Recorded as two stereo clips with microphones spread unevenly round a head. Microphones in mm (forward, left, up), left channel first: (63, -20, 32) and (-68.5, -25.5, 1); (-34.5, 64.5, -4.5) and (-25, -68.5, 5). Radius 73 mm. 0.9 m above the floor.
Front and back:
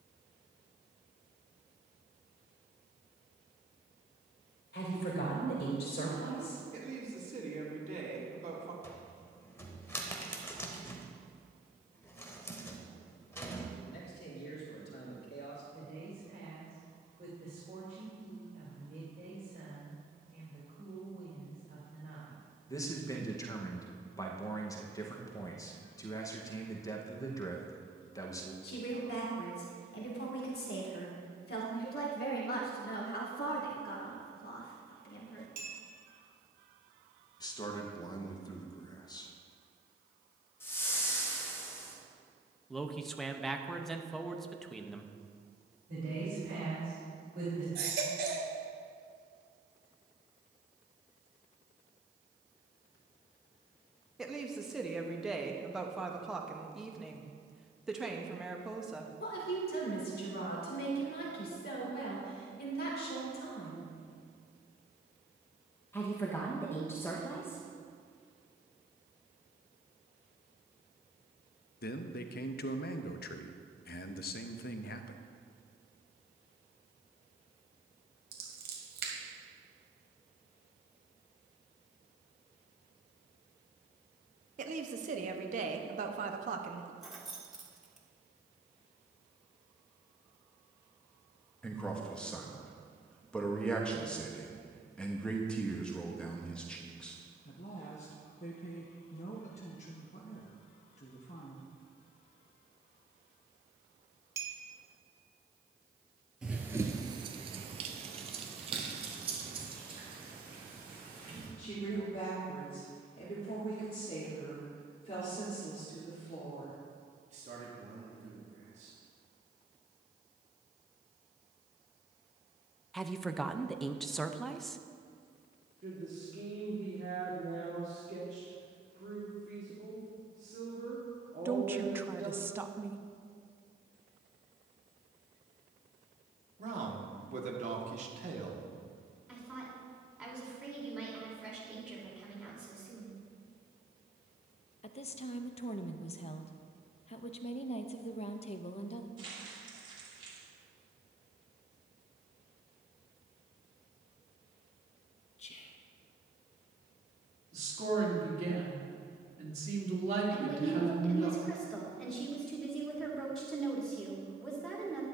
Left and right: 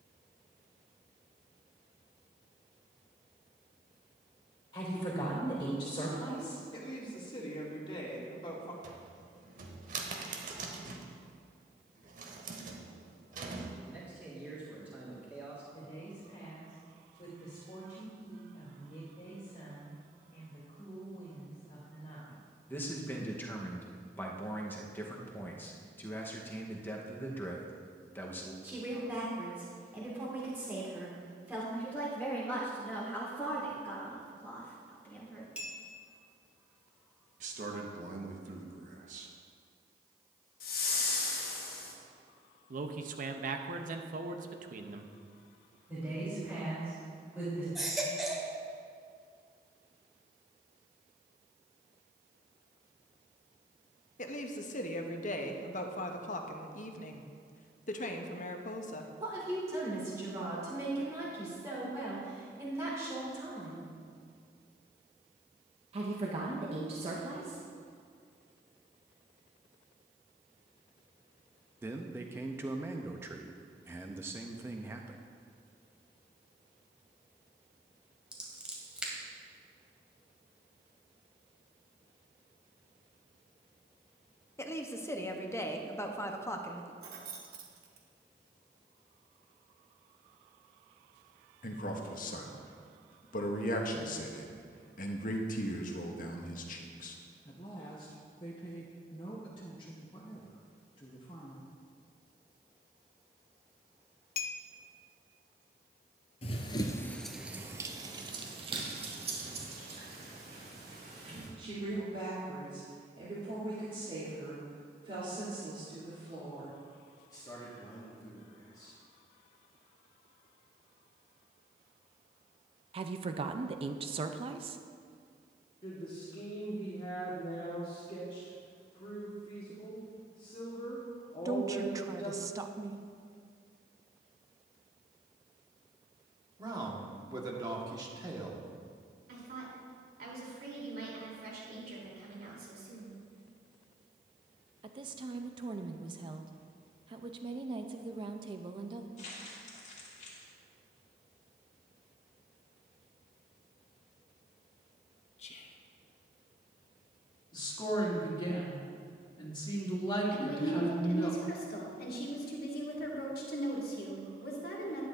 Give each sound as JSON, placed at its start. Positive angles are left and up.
{"t": 4.7, "sound": "a woman speaking", "azimuth_deg": 30, "distance_m": 3.0}
{"t": 6.7, "sound": "a woman speaking", "azimuth_deg": 145, "distance_m": 2.5}
{"t": 8.8, "sound": "a cupboard door", "azimuth_deg": -65, "distance_m": 1.1}
{"t": 13.9, "sound": "a man speaking", "azimuth_deg": -5, "distance_m": 3.0}
{"t": 15.7, "sound": "a woman speaking", "azimuth_deg": 140, "distance_m": 3.0}
{"t": 22.7, "sound": "a man speaking", "azimuth_deg": 60, "distance_m": 0.9}
{"t": 28.6, "sound": "a woman speaking", "azimuth_deg": -5, "distance_m": 2.0}
{"t": 31.7, "sound": "a woman speaking", "azimuth_deg": 20, "distance_m": 1.7}
{"t": 35.6, "sound": "a clink", "azimuth_deg": -165, "distance_m": 1.9}
{"t": 37.4, "sound": "a man speaking", "azimuth_deg": -60, "distance_m": 1.2}
{"t": 40.6, "sound": "a whoosh", "azimuth_deg": 80, "distance_m": 1.5}
{"t": 42.7, "sound": "a man speaking", "azimuth_deg": -95, "distance_m": 0.8}
{"t": 45.9, "sound": "a woman speaking", "azimuth_deg": -160, "distance_m": 3.5}
{"t": 47.8, "sound": "a baby crying", "azimuth_deg": -175, "distance_m": 1.6}
{"t": 54.2, "sound": "a woman speaking", "azimuth_deg": 105, "distance_m": 0.9}
{"t": 59.2, "sound": "a woman speaking", "azimuth_deg": -15, "distance_m": 2.5}
{"t": 65.9, "sound": "a woman speaking", "azimuth_deg": -80, "distance_m": 1.1}
{"t": 71.8, "sound": "a man speaking", "azimuth_deg": -10, "distance_m": 0.6}
{"t": 78.3, "sound": "scissors", "azimuth_deg": -170, "distance_m": 2.5}
{"t": 84.6, "sound": "a woman speaking", "azimuth_deg": 165, "distance_m": 1.0}
{"t": 87.0, "sound": "keys jangling", "azimuth_deg": -90, "distance_m": 1.2}
{"t": 91.6, "sound": "a man speaking", "azimuth_deg": 90, "distance_m": 0.9}
{"t": 97.5, "sound": "a woman speaking", "azimuth_deg": 45, "distance_m": 0.9}
{"t": 104.4, "sound": "a clink", "azimuth_deg": 105, "distance_m": 0.5}
{"t": 106.4, "sound": "running footsteps", "azimuth_deg": 80, "distance_m": 1.0}
{"t": 111.6, "sound": "a woman speaking", "azimuth_deg": -45, "distance_m": 3.0}
{"t": 117.3, "sound": "a man speaking", "azimuth_deg": 155, "distance_m": 1.6}
{"t": 122.9, "sound": "a woman speaking", "azimuth_deg": -105, "distance_m": 0.6}
{"t": 125.8, "sound": "a woman speaking", "azimuth_deg": 145, "distance_m": 1.6}
{"t": 131.4, "sound": "a woman speaking", "azimuth_deg": -140, "distance_m": 0.5}
{"t": 136.6, "sound": "a man speaking", "azimuth_deg": -150, "distance_m": 1.6}
{"t": 139.3, "sound": "a woman speaking", "azimuth_deg": -95, "distance_m": 3.5}
{"t": 144.8, "sound": "a woman speaking", "azimuth_deg": -35, "distance_m": 0.6}
{"t": 149.2, "sound": "crumpling", "azimuth_deg": 125, "distance_m": 1.9}
{"t": 155.4, "sound": "whispering", "azimuth_deg": 50, "distance_m": 0.6}
{"t": 157.5, "sound": "a woman speaking", "azimuth_deg": 150, "distance_m": 2.5}
{"t": 160.3, "sound": "a woman speaking", "azimuth_deg": 95, "distance_m": 1.8}